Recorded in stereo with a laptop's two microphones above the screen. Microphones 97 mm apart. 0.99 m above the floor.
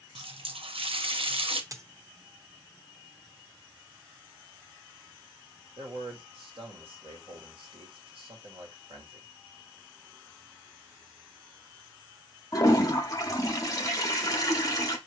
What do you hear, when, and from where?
0.1 s a running tap: 70° right (ahead or behind), 0.5 m
1.7 s a dropped coin: 35° right (ahead or behind), 0.7 m
5.8 s a man speaking: 70° right (ahead or behind), 1.9 m
12.5 s a toilet flushing: 35° left (ahead or behind), 0.7 m